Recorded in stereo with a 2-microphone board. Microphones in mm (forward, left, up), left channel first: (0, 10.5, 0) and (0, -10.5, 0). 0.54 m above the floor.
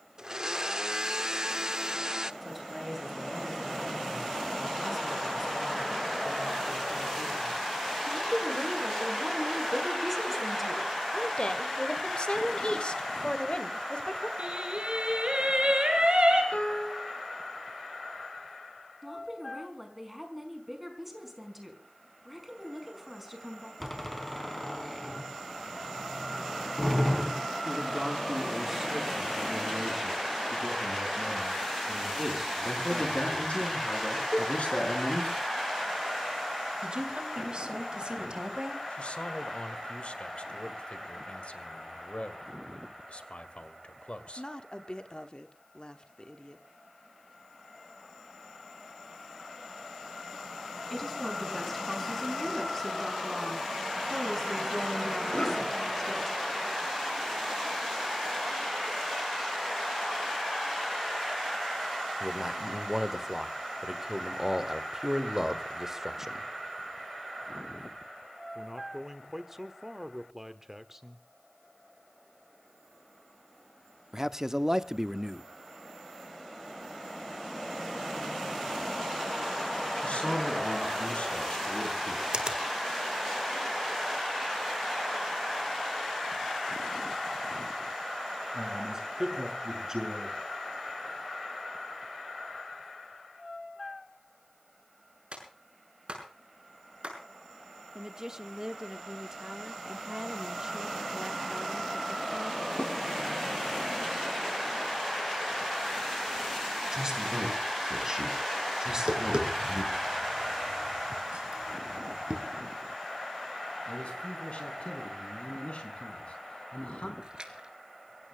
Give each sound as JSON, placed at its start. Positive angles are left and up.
{"t": 0.2, "sound": "a blender", "side_deg": -30, "distance_m": 0.7}
{"t": 2.4, "sound": "a man speaking", "side_deg": -5, "distance_m": 8.5}
{"t": 8.1, "sound": "a woman speaking", "side_deg": 5, "distance_m": 7.5}
{"t": 11.1, "sound": "a woman speaking", "side_deg": 50, "distance_m": 2.0}
{"t": 14.4, "sound": "singing", "side_deg": -60, "distance_m": 3.5}
{"t": 16.5, "sound": "a piano", "side_deg": 70, "distance_m": 3.0}
{"t": 19.0, "sound": "a woman speaking", "side_deg": -10, "distance_m": 5.0}
{"t": 23.8, "sound": "a door slam", "side_deg": 5, "distance_m": 3.5}
{"t": 27.6, "sound": "a man speaking", "side_deg": -15, "distance_m": 6.5}
{"t": 32.6, "sound": "a man speaking", "side_deg": 80, "distance_m": 6.0}
{"t": 34.3, "sound": "a cowbell", "side_deg": -40, "distance_m": 1.1}
{"t": 36.8, "sound": "a woman speaking", "side_deg": -50, "distance_m": 3.5}
{"t": 38.9, "sound": "a man speaking", "side_deg": 70, "distance_m": 2.0}
{"t": 44.4, "sound": "a woman speaking", "side_deg": 40, "distance_m": 1.4}
{"t": 50.9, "sound": "a woman speaking", "side_deg": 10, "distance_m": 6.0}
{"t": 55.3, "sound": "a cough", "side_deg": 50, "distance_m": 6.5}
{"t": 62.2, "sound": "a man speaking", "side_deg": -20, "distance_m": 1.7}
{"t": 68.5, "sound": "a man speaking", "side_deg": -15, "distance_m": 1.4}
{"t": 74.1, "sound": "a man speaking", "side_deg": -25, "distance_m": 0.7}
{"t": 80.0, "sound": "a man speaking", "side_deg": 75, "distance_m": 5.0}
{"t": 82.3, "sound": "a finger snap", "side_deg": -45, "distance_m": 1.9}
{"t": 88.5, "sound": "a man speaking", "side_deg": -30, "distance_m": 6.5}
{"t": 95.3, "sound": "a clap", "side_deg": -60, "distance_m": 6.5}
{"t": 98.0, "sound": "a woman speaking", "side_deg": -30, "distance_m": 0.8}
{"t": 102.8, "sound": "a snare drum", "side_deg": 55, "distance_m": 5.0}
{"t": 106.9, "sound": "a man speaking", "side_deg": -30, "distance_m": 5.5}
{"t": 108.9, "sound": "tapping", "side_deg": -60, "distance_m": 3.5}
{"t": 113.9, "sound": "a man speaking", "side_deg": 65, "distance_m": 4.5}
{"t": 117.2, "sound": "a splash", "side_deg": -45, "distance_m": 2.5}